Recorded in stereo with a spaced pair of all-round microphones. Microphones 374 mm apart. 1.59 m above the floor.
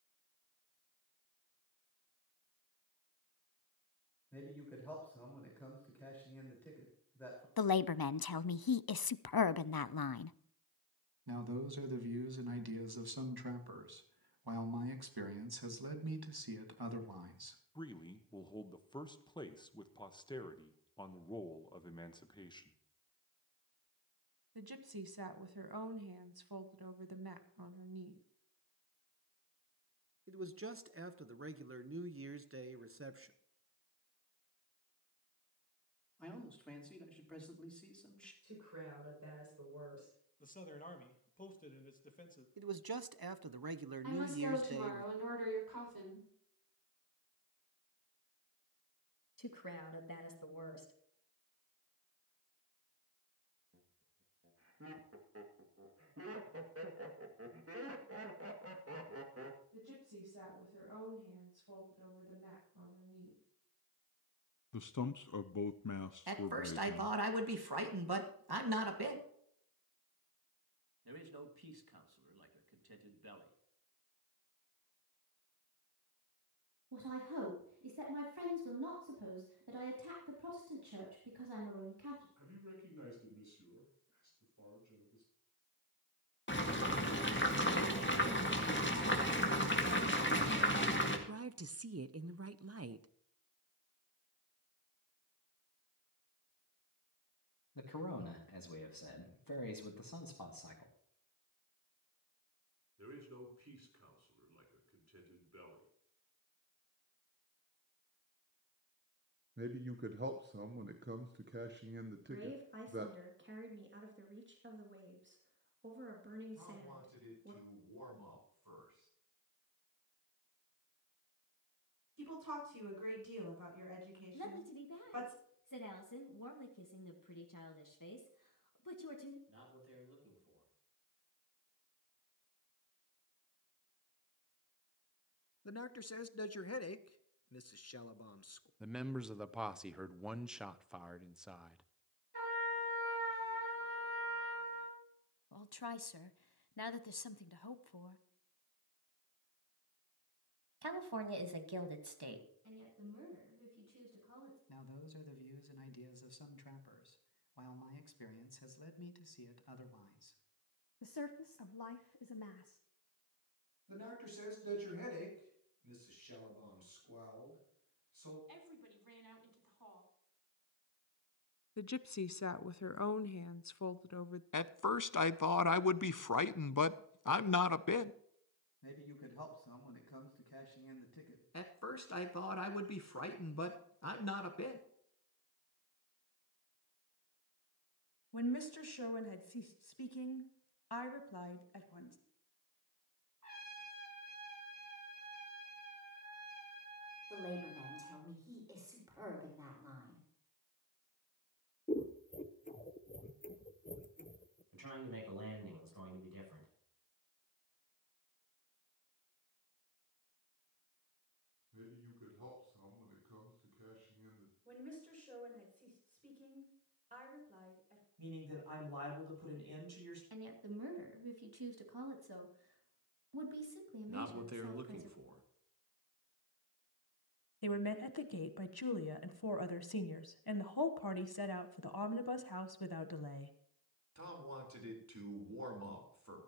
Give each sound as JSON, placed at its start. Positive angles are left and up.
{"t": 4.3, "sound": "a man speaking", "side_deg": 5, "distance_m": 4.5}
{"t": 7.6, "sound": "a woman speaking", "side_deg": 70, "distance_m": 0.5}
{"t": 11.3, "sound": "a man speaking", "side_deg": -75, "distance_m": 2.0}
{"t": 17.8, "sound": "a man speaking", "side_deg": 10, "distance_m": 1.1}
{"t": 24.6, "sound": "a woman speaking", "side_deg": -70, "distance_m": 1.4}
{"t": 30.3, "sound": "a man speaking", "side_deg": -35, "distance_m": 1.0}
{"t": 36.2, "sound": "a man speaking", "side_deg": 5, "distance_m": 3.5}
{"t": 38.4, "sound": "a woman speaking", "side_deg": -50, "distance_m": 6.5}
{"t": 40.4, "sound": "a man speaking", "side_deg": 20, "distance_m": 2.0}
{"t": 42.6, "sound": "a man speaking", "side_deg": -70, "distance_m": 0.7}
{"t": 44.0, "sound": "a woman speaking", "side_deg": -65, "distance_m": 6.0}
{"t": 49.4, "sound": "a woman speaking", "side_deg": 60, "distance_m": 2.0}
{"t": 53.7, "sound": "laughter", "side_deg": -35, "distance_m": 2.5}
{"t": 59.7, "sound": "a woman speaking", "side_deg": -80, "distance_m": 8.0}
{"t": 64.7, "sound": "a man speaking", "side_deg": 55, "distance_m": 0.5}
{"t": 66.3, "sound": "a man speaking", "side_deg": -80, "distance_m": 1.7}
{"t": 71.0, "sound": "a man speaking", "side_deg": -70, "distance_m": 2.0}
{"t": 76.9, "sound": "a woman speaking", "side_deg": -85, "distance_m": 3.0}
{"t": 82.4, "sound": "a man speaking", "side_deg": -50, "distance_m": 8.0}
{"t": 86.5, "sound": "boiling", "side_deg": 30, "distance_m": 2.0}
{"t": 91.3, "sound": "a woman speaking", "side_deg": -40, "distance_m": 0.7}
{"t": 97.8, "sound": "a man speaking", "side_deg": 65, "distance_m": 1.8}
{"t": 103.0, "sound": "a man speaking", "side_deg": -40, "distance_m": 4.5}
{"t": 109.6, "sound": "a man speaking", "side_deg": -30, "distance_m": 0.9}
{"t": 112.2, "sound": "a woman speaking", "side_deg": -30, "distance_m": 2.5}
{"t": 116.5, "sound": "a man speaking", "side_deg": -80, "distance_m": 6.5}
{"t": 122.2, "sound": "a woman speaking", "side_deg": -55, "distance_m": 7.5}
{"t": 124.3, "sound": "a woman speaking", "side_deg": 55, "distance_m": 1.6}
{"t": 129.5, "sound": "a man speaking", "side_deg": -35, "distance_m": 9.5}
{"t": 135.7, "sound": "a man speaking", "side_deg": 40, "distance_m": 0.8}
{"t": 138.8, "sound": "a man speaking", "side_deg": 0, "distance_m": 0.6}
{"t": 142.3, "sound": "a trumpet", "side_deg": -80, "distance_m": 7.5}
{"t": 145.5, "sound": "a woman speaking", "side_deg": 80, "distance_m": 0.8}
{"t": 150.8, "sound": "a woman speaking", "side_deg": -90, "distance_m": 1.7}
{"t": 152.6, "sound": "a woman speaking", "side_deg": -45, "distance_m": 8.5}
{"t": 154.7, "sound": "a man speaking", "side_deg": 80, "distance_m": 1.8}
{"t": 161.0, "sound": "a woman speaking", "side_deg": 85, "distance_m": 0.9}
{"t": 163.9, "sound": "a man speaking", "side_deg": -65, "distance_m": 8.0}
{"t": 168.5, "sound": "a woman speaking", "side_deg": -65, "distance_m": 4.0}
{"t": 171.8, "sound": "a woman speaking", "side_deg": 45, "distance_m": 0.5}
{"t": 174.5, "sound": "a man speaking", "side_deg": 55, "distance_m": 0.6}
{"t": 178.8, "sound": "a man speaking", "side_deg": 75, "distance_m": 2.0}
{"t": 181.5, "sound": "a man speaking", "side_deg": 45, "distance_m": 1.1}
{"t": 188.3, "sound": "a woman speaking", "side_deg": 85, "distance_m": 1.9}
{"t": 193.4, "sound": "a trumpet", "side_deg": -45, "distance_m": 7.0}
{"t": 197.3, "sound": "a woman speaking", "side_deg": -10, "distance_m": 5.0}
{"t": 201.9, "sound": "scissors", "side_deg": 20, "distance_m": 0.8}
{"t": 204.7, "sound": "a man speaking", "side_deg": -65, "distance_m": 7.5}
{"t": 211.7, "sound": "a man speaking", "side_deg": -75, "distance_m": 4.5}
{"t": 214.7, "sound": "a woman speaking", "side_deg": -20, "distance_m": 6.5}
{"t": 218.2, "sound": "a man speaking", "side_deg": -80, "distance_m": 9.0}
{"t": 220.3, "sound": "a woman speaking", "side_deg": -75, "distance_m": 2.5}
{"t": 224.1, "sound": "a man speaking", "side_deg": -45, "distance_m": 1.8}
{"t": 227.6, "sound": "a woman speaking", "side_deg": 70, "distance_m": 1.2}
{"t": 234.2, "sound": "a man speaking", "side_deg": -45, "distance_m": 4.0}